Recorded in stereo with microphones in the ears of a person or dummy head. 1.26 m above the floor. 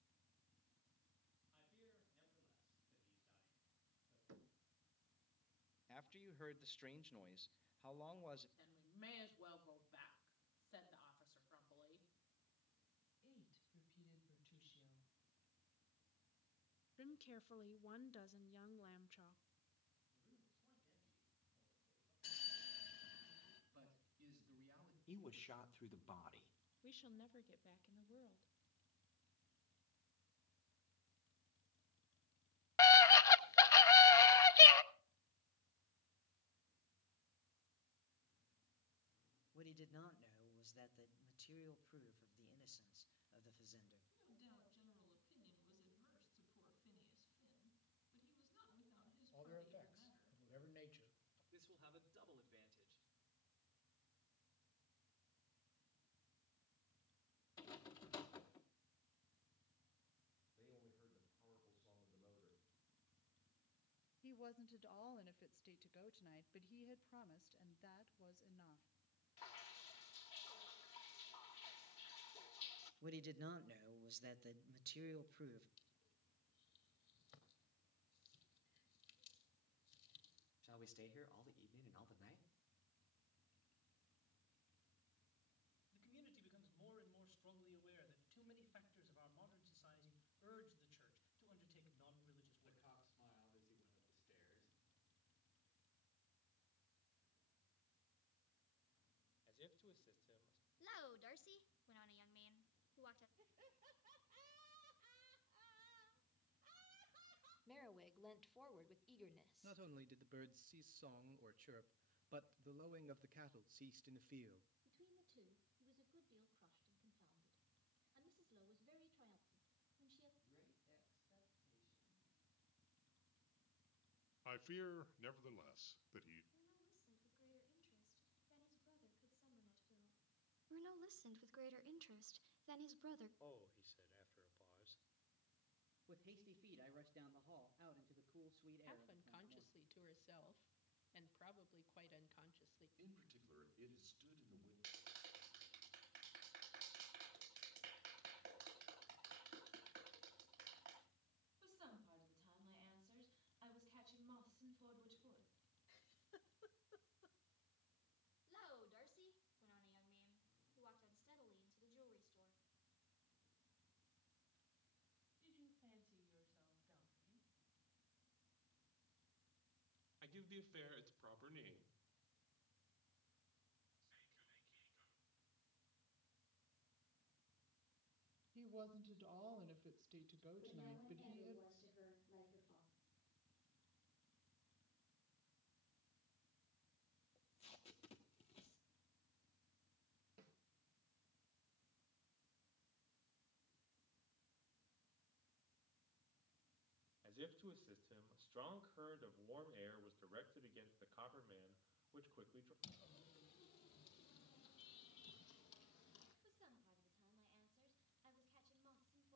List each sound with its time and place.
1.5 s a man speaking: 5° right (ahead or behind), 7 m
4.3 s knocking: 75° right (ahead or behind), 0.8 m
5.9 s a man speaking: 5° left (ahead or behind), 0.8 m
8.6 s a woman speaking: 65° left (ahead or behind), 2 m
13.2 s a woman speaking: 60° left (ahead or behind), 5 m
17.0 s a woman speaking: 35° left (ahead or behind), 0.6 m
20.1 s a man speaking: 5° left (ahead or behind), 8 m
22.2 s a bell: 70° left (ahead or behind), 2.5 m
23.7 s a man speaking: 70° right (ahead or behind), 7 m
25.1 s a man speaking: 30° left (ahead or behind), 1.4 m
26.8 s a woman speaking: 40° left (ahead or behind), 1.0 m
32.8 s a scream: 20° left (ahead or behind), 0.8 m
39.5 s a man speaking: 75° left (ahead or behind), 1.2 m
44.1 s a woman speaking: 85° left, 7.5 m
49.3 s a man speaking: 50° left (ahead or behind), 3 m
51.5 s a man speaking: 70° right (ahead or behind), 2.5 m
57.6 s a rattle: 25° left (ahead or behind), 1.1 m
60.5 s a man speaking: 15° left (ahead or behind), 4.5 m
64.2 s a woman speaking: 45° left (ahead or behind), 0.7 m
69.4 s dripping: 35° left (ahead or behind), 1.3 m
73.0 s a man speaking: 55° right (ahead or behind), 0.9 m
75.8 s crushing: 65° left (ahead or behind), 2.5 m
80.6 s a man speaking: 60° left (ahead or behind), 2 m
85.9 s a man speaking: 75° left (ahead or behind), 3.5 m
92.6 s a man speaking: 55° left (ahead or behind), 10 m
99.5 s a man speaking: 35° left (ahead or behind), 1.3 m
100.8 s a woman speaking: 65° left (ahead or behind), 1.0 m
103.4 s laughter: 45° right (ahead or behind), 2.5 m
107.7 s a woman speaking: centre (ahead or behind), 1.0 m
109.6 s a man speaking: 40° right (ahead or behind), 0.5 m
114.8 s a woman speaking: 50° right (ahead or behind), 3 m
120.4 s a woman speaking: 30° left (ahead or behind), 6.5 m
124.5 s a man speaking: 70° left (ahead or behind), 0.7 m
126.5 s a woman speaking: 70° left (ahead or behind), 5 m
130.7 s a woman speaking: 75° right (ahead or behind), 0.7 m
133.4 s a man speaking: 10° left (ahead or behind), 1.2 m
136.1 s a man speaking: 55° right (ahead or behind), 1.1 m
138.9 s a woman speaking: 40° left (ahead or behind), 1.0 m
143.0 s a man speaking: 80° right, 3.5 m
144.8 s a clap: 65° right (ahead or behind), 2.5 m
151.6 s a woman speaking: 30° right (ahead or behind), 6 m
155.9 s a giggle: 75° left (ahead or behind), 0.8 m
158.5 s a woman speaking: 60° left (ahead or behind), 3.5 m
165.4 s a woman speaking: 10° right (ahead or behind), 6 m
170.2 s a man speaking: 70° right (ahead or behind), 1.6 m
174.0 s whispering: 65° right (ahead or behind), 2 m
178.6 s a woman speaking: 45° right (ahead or behind), 1.2 m
180.6 s a woman speaking: 45° left (ahead or behind), 9.5 m
187.3 s tape being pulled: 30° left (ahead or behind), 1.3 m
190.4 s a snare drum: 50° right (ahead or behind), 1.6 m
197.2 s a man speaking: 25° right (ahead or behind), 1.5 m
202.8 s footsteps: 40° left (ahead or behind), 2 m; by 206.3 s 65° left (ahead or behind), 3 m
206.4 s a woman speaking: 40° right (ahead or behind), 3 m